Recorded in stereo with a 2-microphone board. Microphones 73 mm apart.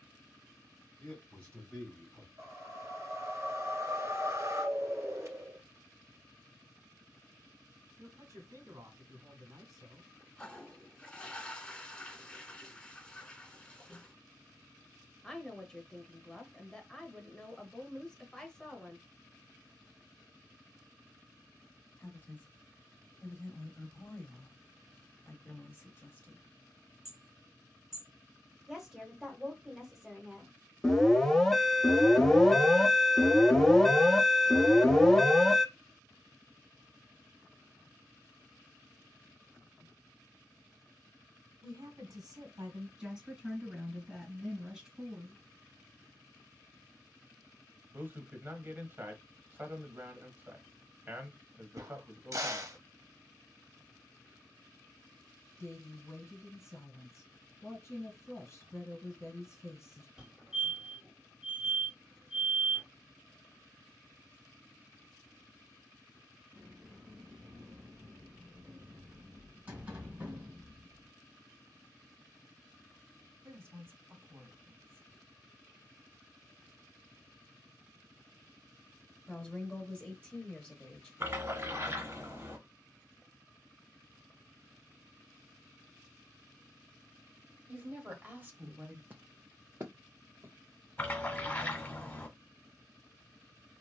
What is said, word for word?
It was to be a You'll cut your finger off if you hold the knife so. I know what you're thinking, Bluff, and that I wouldn't know a bull moose if I saw one. Habitats evidently arboreal, like Grimly suggested. Yes, dear, but that won't be necessary now. We happened to sit by them. Jasper turned around at that and then rushed forward. Those who could not get inside sat on the ground outside, and as the hut was open up, Davy waited in silence, watching a flush spread over Betty's face. There was once a horrid place. Charles Ringgold was eighteen years of age. You've never asked me what it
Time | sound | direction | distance
1.0 | a man speaking | 30° left (ahead or behind) | 1.5 m
2.4 | a whoosh | 50° right (ahead or behind) | 1.6 m
8.0 | a man speaking | 50° right (ahead or behind) | 2.5 m
10.4 | a toilet flushing | 15° left (ahead or behind) | 0.8 m
15.2 | a woman speaking | 10° left (ahead or behind) | 0.9 m
22.0 | a woman speaking | 35° left (ahead or behind) | 1.0 m
27.1 | hammering | 10° right (ahead or behind) | 1.6 m
28.7 | a woman speaking | 5° right (ahead or behind) | 1.0 m
30.8 | an alarm | 5° left (ahead or behind) | 0.9 m
41.6 | a woman speaking | 60° right (ahead or behind) | 2 m
43.0 | a woman speaking | 10° right (ahead or behind) | 1.9 m
47.9 | a man speaking | 30° right (ahead or behind) | 1.1 m
51.8 | a crack | 50° right (ahead or behind) | 0.6 m
55.6 | a woman speaking | 40° left (ahead or behind) | 1.7 m
60.2 | a fire alarm | 10° right (ahead or behind) | 2 m
66.5 | a sliding door | 20° right (ahead or behind) | 1.8 m
73.4 | a woman speaking | 35° right (ahead or behind) | 1.6 m
79.3 | a woman speaking | 20° left (ahead or behind) | 1.0 m
81.2 | a splash | 40° right (ahead or behind) | 1.9 m
87.7 | a woman speaking | 25° right (ahead or behind) | 1.1 m
89.1 | footsteps | 25° right (ahead or behind) | 0.7 m
91.0 | a splash | 20° left (ahead or behind) | 1.4 m